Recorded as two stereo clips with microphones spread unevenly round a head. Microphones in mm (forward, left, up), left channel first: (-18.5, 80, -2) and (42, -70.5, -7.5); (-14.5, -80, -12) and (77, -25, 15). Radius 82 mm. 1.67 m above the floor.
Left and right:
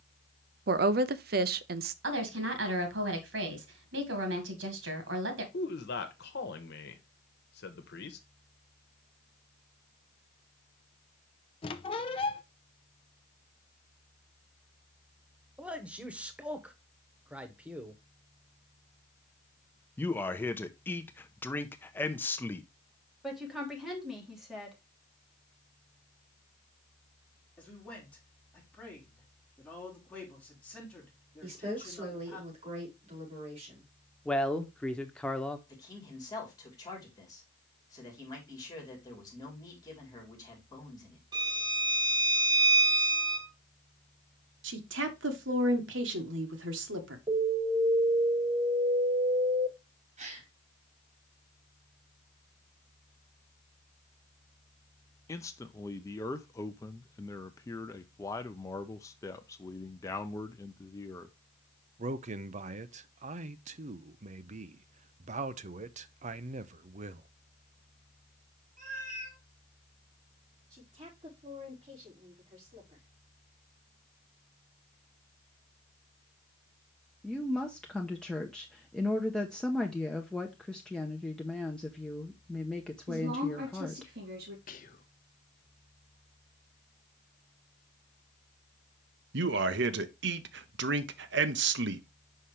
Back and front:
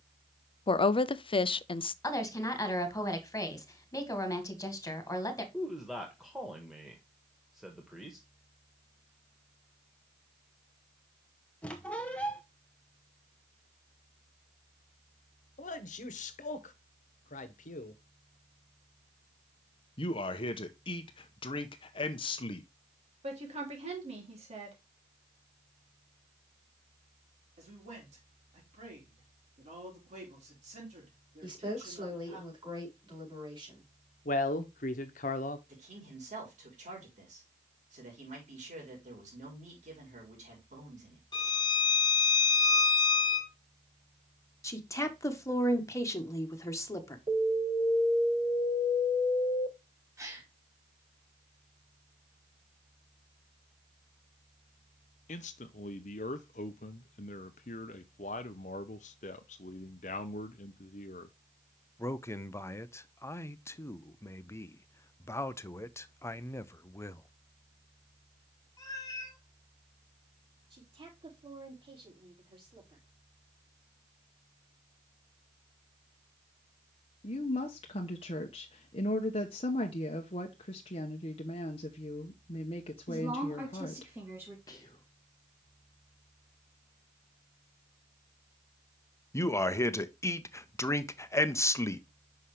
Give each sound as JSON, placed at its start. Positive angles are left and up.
{"t": 0.7, "sound": "a woman speaking", "azimuth_deg": -105, "distance_m": 0.5}
{"t": 2.0, "sound": "a woman speaking", "azimuth_deg": -90, "distance_m": 1.8}
{"t": 5.5, "sound": "a man speaking", "azimuth_deg": 110, "distance_m": 1.3}
{"t": 11.6, "sound": "a squeak", "azimuth_deg": 115, "distance_m": 0.6}
{"t": 15.6, "sound": "a man speaking", "azimuth_deg": -150, "distance_m": 1.0}
{"t": 20.0, "sound": "a man speaking", "azimuth_deg": 180, "distance_m": 0.6}
{"t": 23.2, "sound": "a woman speaking", "azimuth_deg": 20, "distance_m": 3.0}
{"t": 27.6, "sound": "a man speaking", "azimuth_deg": 30, "distance_m": 4.0}
{"t": 31.4, "sound": "a woman speaking", "azimuth_deg": -15, "distance_m": 5.0}
{"t": 34.2, "sound": "a man speaking", "azimuth_deg": -165, "distance_m": 0.9}
{"t": 35.7, "sound": "a man speaking", "azimuth_deg": 45, "distance_m": 3.5}
{"t": 41.3, "sound": "a violin", "azimuth_deg": -115, "distance_m": 1.4}
{"t": 44.6, "sound": "a woman speaking", "azimuth_deg": -85, "distance_m": 1.4}
{"t": 47.3, "sound": "an alarm", "azimuth_deg": 0, "distance_m": 5.0}
{"t": 50.2, "sound": "a gasp", "azimuth_deg": -20, "distance_m": 1.8}
{"t": 55.3, "sound": "a man speaking", "azimuth_deg": 180, "distance_m": 0.5}
{"t": 62.0, "sound": "a man speaking", "azimuth_deg": -80, "distance_m": 0.5}
{"t": 68.8, "sound": "a cat meowing", "azimuth_deg": -90, "distance_m": 1.6}
{"t": 70.7, "sound": "a woman speaking", "azimuth_deg": -10, "distance_m": 5.0}
{"t": 77.2, "sound": "a woman speaking", "azimuth_deg": -170, "distance_m": 0.7}
{"t": 83.1, "sound": "a woman speaking", "azimuth_deg": -35, "distance_m": 3.0}
{"t": 84.7, "sound": "whispering", "azimuth_deg": 140, "distance_m": 0.9}
{"t": 89.3, "sound": "a man speaking", "azimuth_deg": -80, "distance_m": 0.8}